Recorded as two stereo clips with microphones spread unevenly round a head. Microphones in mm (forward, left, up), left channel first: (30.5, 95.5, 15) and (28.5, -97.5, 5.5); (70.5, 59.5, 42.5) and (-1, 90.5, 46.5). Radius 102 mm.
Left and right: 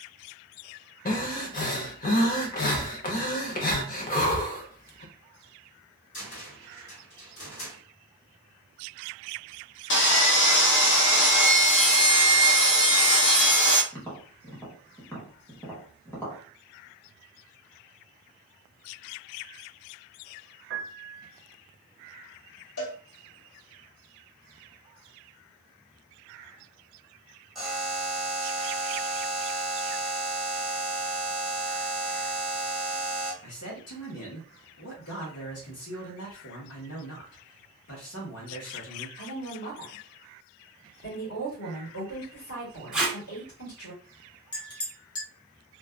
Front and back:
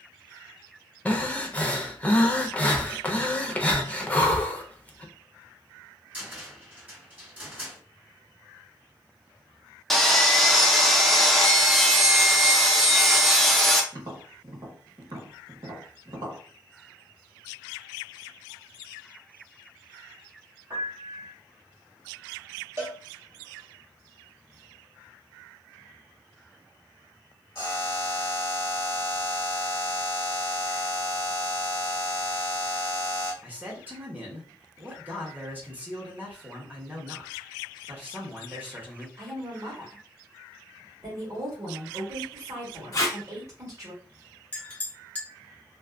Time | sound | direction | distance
1.1 | breathing | 45° left | 0.7 m
6.1 | a cupboard door | 90° left | 1.9 m
9.9 | sawing | 65° left | 0.7 m
13.9 | tapping | 160° left | 0.8 m
20.7 | a piano | 135° right | 0.6 m
22.8 | a cowbell | 100° left | 1.0 m
27.6 | a buzzer | straight ahead | 1.3 m
33.4 | a man speaking | 85° left | 1.1 m
39.2 | a woman speaking | 110° left | 1.3 m
42.9 | tape being pulled | 5° right | 0.8 m
44.5 | a clink | 40° left | 0.7 m